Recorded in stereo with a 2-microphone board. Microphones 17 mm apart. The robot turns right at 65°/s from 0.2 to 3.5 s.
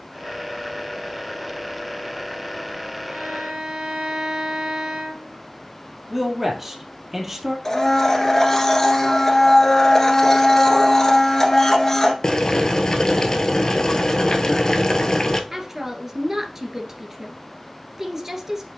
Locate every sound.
3.1 s a violin: 60° right (ahead or behind), 2.5 m; by 5.3 s 85° right, 2.5 m
6.1 s a man speaking: 15° right (ahead or behind), 2 m
7.7 s a blender: 25° left (ahead or behind), 1.5 m
12.2 s boiling: 45° left (ahead or behind), 0.9 m
15.5 s a woman speaking: 25° right (ahead or behind), 1.6 m